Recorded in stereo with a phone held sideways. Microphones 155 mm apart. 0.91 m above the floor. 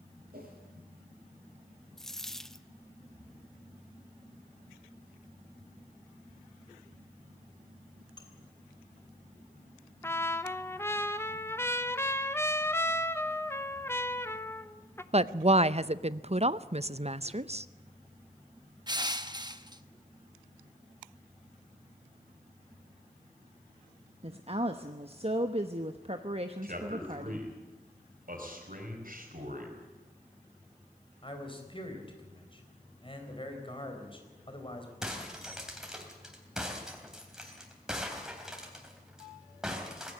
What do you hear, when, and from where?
0.3 s a whoosh: 80° right, 6 m
2.0 s a dropped coin: 5° left (ahead or behind), 0.7 m
8.2 s dishes clattering: 30° left (ahead or behind), 3 m
10.0 s a trumpet: 15° left (ahead or behind), 0.8 m
15.1 s a woman speaking: 45° right (ahead or behind), 0.5 m
18.9 s crushing: 25° right (ahead or behind), 0.9 m
24.2 s a woman speaking: 40° right (ahead or behind), 0.9 m
26.6 s a man speaking: 65° right (ahead or behind), 5 m
31.2 s a man speaking: 35° left (ahead or behind), 4 m
35.0 s breaking glass: 5° right (ahead or behind), 3.5 m